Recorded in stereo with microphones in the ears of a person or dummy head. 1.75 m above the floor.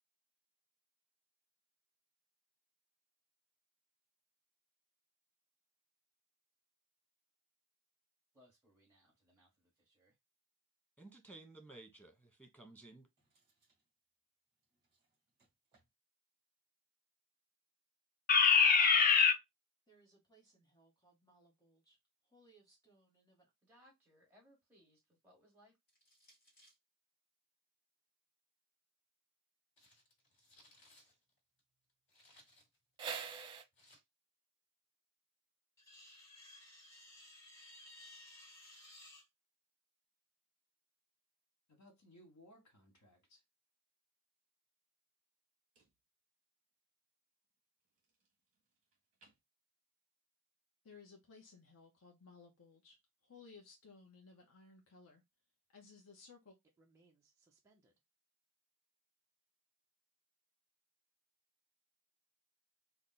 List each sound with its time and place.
8.3 s a man speaking: 15° right (ahead or behind), 1.7 m
11.0 s a man speaking: 5° left (ahead or behind), 1.0 m
13.2 s a drawer: 15° right (ahead or behind), 1.7 m
18.3 s a fire alarm: 40° left (ahead or behind), 0.6 m
19.9 s a woman speaking: 15° left (ahead or behind), 1.2 m
23.6 s a woman speaking: 10° right (ahead or behind), 1.7 m
25.9 s crushing: 45° left (ahead or behind), 1.2 m
29.8 s crumpling: 55° left (ahead or behind), 2.0 m
33.0 s a whoosh: 25° right (ahead or behind), 0.6 m
35.8 s cutlery clinking: 15° left (ahead or behind), 1.0 m
41.7 s a man speaking: 85° left, 1.7 m
45.8 s a drawer: 35° right (ahead or behind), 1.4 m
50.9 s a woman speaking: 65° left (ahead or behind), 0.9 m
56.6 s a man speaking: 10° right (ahead or behind), 0.8 m